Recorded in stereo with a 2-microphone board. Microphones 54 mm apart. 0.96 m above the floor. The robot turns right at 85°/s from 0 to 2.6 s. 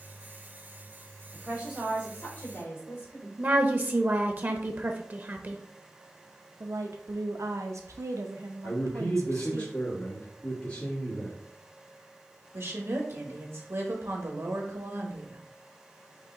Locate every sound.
1.3 s a woman speaking: 45° right, 3 m; by 3.3 s 65° left, 3 m
3.4 s a woman speaking: 40° right (ahead or behind), 0.5 m
6.6 s a woman speaking: 75° right (ahead or behind), 0.6 m
8.6 s a man speaking: 40° left (ahead or behind), 1.7 m
12.5 s a woman speaking: 65° right (ahead or behind), 1.3 m